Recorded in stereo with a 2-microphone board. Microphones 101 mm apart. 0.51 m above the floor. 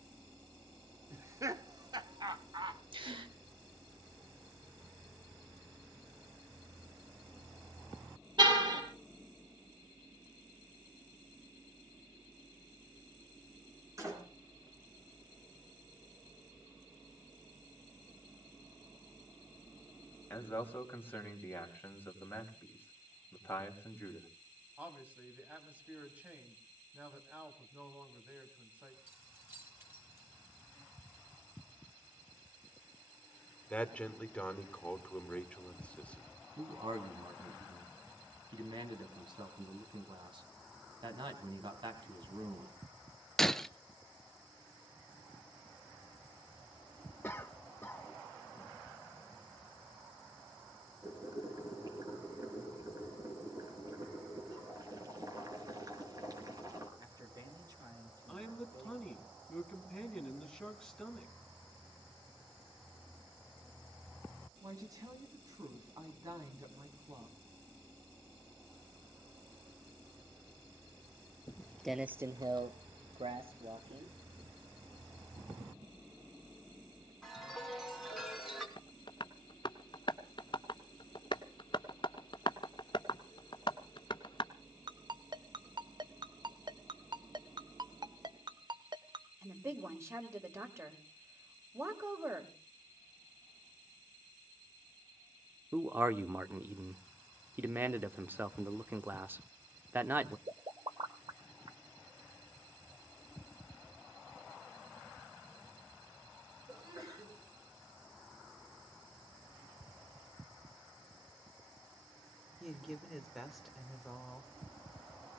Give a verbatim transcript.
as also concerning the actions of the Maccabees, Matthias and Judas. Obviously, the atmosphere had changed now that Alf was no longer there to incite. That gently Donnie called to him Rachel and Sissy. Who are you, Martin O'Keefe? He demanded of himself in the looking glass. That night when he got back to his room. After vainly trying to... I am the tunny, your companion in the shark's stomach. Why, to tell you the truth, I dined at my club. Denniston Hill, grass walking. And the big one shouted to the doctor, "Walk over!" Who are you, Martin Eden? He demanded of himself in the looking glass. That night when... He had given his best and his all.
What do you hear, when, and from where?
1.1 s laughter: 25° right (ahead or behind), 0.8 m; by 2.8 s 50° right (ahead or behind), 1.3 m
2.9 s a gasp: 55° right (ahead or behind), 1.7 m
8.4 s a car horn: 50° right (ahead or behind), 7 m
14.0 s a door slam: 35° right (ahead or behind), 5.5 m
20.3 s a man speaking: 20° left (ahead or behind), 3.5 m
24.8 s a man speaking: 15° right (ahead or behind), 3.5 m
29.1 s keys jangling: 25° right (ahead or behind), 9.5 m
33.7 s a man speaking: 15° left (ahead or behind), 1.7 m
36.6 s a man speaking: 50° right (ahead or behind), 3.5 m
43.4 s breaking glass: 5° left (ahead or behind), 0.6 m
47.2 s a cough: 15° left (ahead or behind), 1.4 m
51.0 s boiling: 40° right (ahead or behind), 7 m
57.0 s a man speaking: 40° right (ahead or behind), 7 m
58.3 s a man speaking: 5° left (ahead or behind), 4 m
64.6 s a woman speaking: 40° right (ahead or behind), 3.5 m
71.5 s footsteps: 30° left (ahead or behind), 0.8 m; by 77.1 s 85° right, 5.5 m
77.2 s a chime: 5° right (ahead or behind), 5.5 m
78.8 s tapping: 55° left (ahead or behind), 0.9 m
84.9 s a ringtone: 50° right (ahead or behind), 0.6 m
89.4 s a woman speaking: 25° right (ahead or behind), 2.5 m
95.7 s a man speaking: 20° right (ahead or behind), 0.8 m
100.5 s a pop: 55° right (ahead or behind), 1.1 m
106.7 s a sneeze: 40° right (ahead or behind), 8.5 m
112.6 s a woman speaking: centre (ahead or behind), 1.4 m